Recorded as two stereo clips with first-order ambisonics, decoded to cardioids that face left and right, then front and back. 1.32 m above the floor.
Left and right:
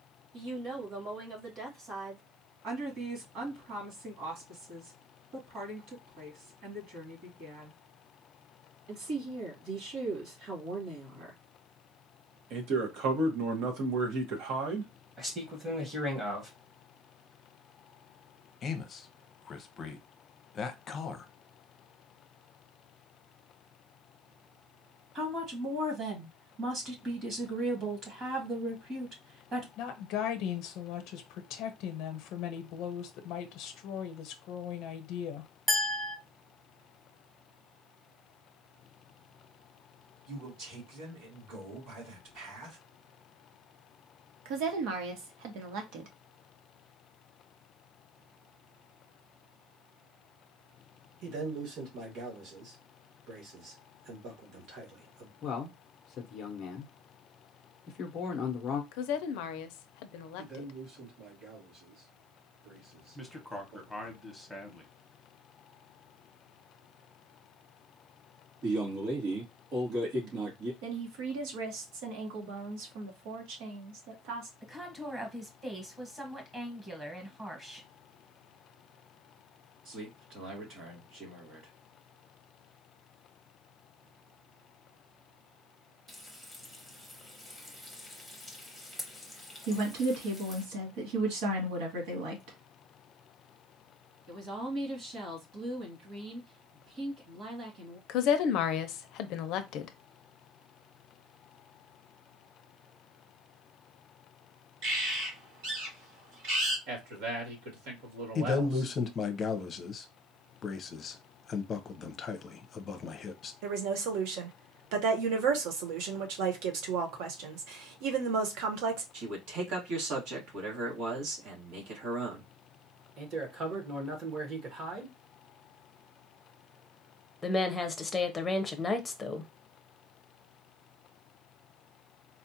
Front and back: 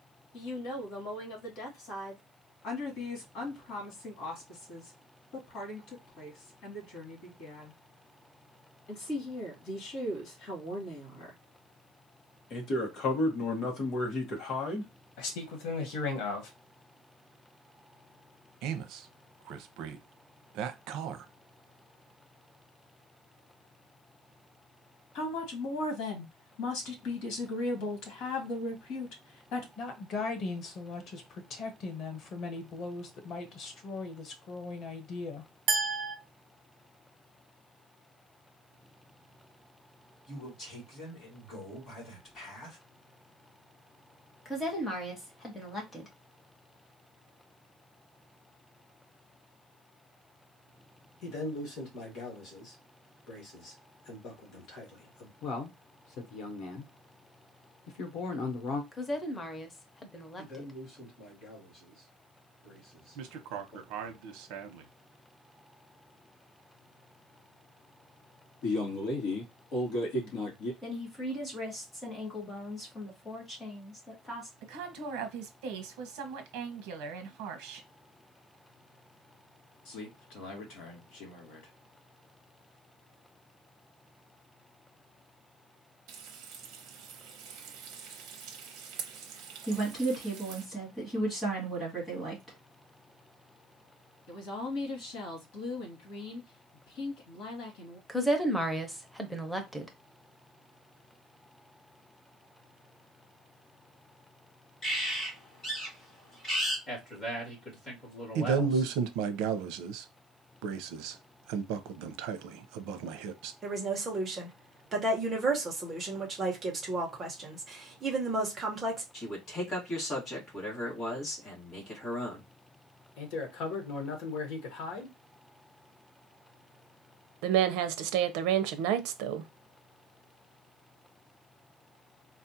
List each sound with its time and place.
0.3 s a woman speaking: 40° right, 1.8 m
2.6 s a woman speaking: 40° right, 2.5 m
8.9 s a woman speaking: 40° right, 2.5 m
12.5 s a man speaking: 55° right, 1.2 m
15.2 s a man speaking: 15° right, 1.3 m
18.6 s a man speaking: 150° left, 0.6 m
25.1 s a woman speaking: 30° right, 1.9 m
29.8 s a woman speaking: 50° left, 0.9 m
35.7 s a clink: 170° right, 1.0 m
40.3 s a man speaking: 50° right, 2.5 m
44.5 s a woman speaking: 75° right, 1.2 m
51.2 s a man speaking: 45° right, 1.7 m
55.4 s a man speaking: 35° left, 0.7 m
58.9 s a woman speaking: 75° left, 0.6 m
60.4 s a man speaking: 50° right, 2.5 m
63.1 s a man speaking: straight behind, 0.9 m
68.6 s a man speaking: 40° right, 3 m
70.8 s a woman speaking: 75° right, 1.3 m
74.6 s a woman speaking: 165° right, 1.1 m
79.8 s a man speaking: 35° right, 2.5 m
86.1 s frying: 175° right, 0.9 m
89.7 s a woman speaking: 80° right, 2 m
94.3 s a woman speaking: 35° right, 2 m
98.1 s a woman speaking: 85° left, 0.6 m
104.8 s a bird: 70° right, 3 m
106.9 s a man speaking: 70° right, 2 m
108.3 s a man speaking: 155° left, 0.6 m
113.6 s a woman speaking: 105° right, 1.1 m
119.1 s a man speaking: 60° right, 1.7 m
123.2 s a man speaking: 30° right, 1.3 m
127.4 s a woman speaking: 170° left, 0.6 m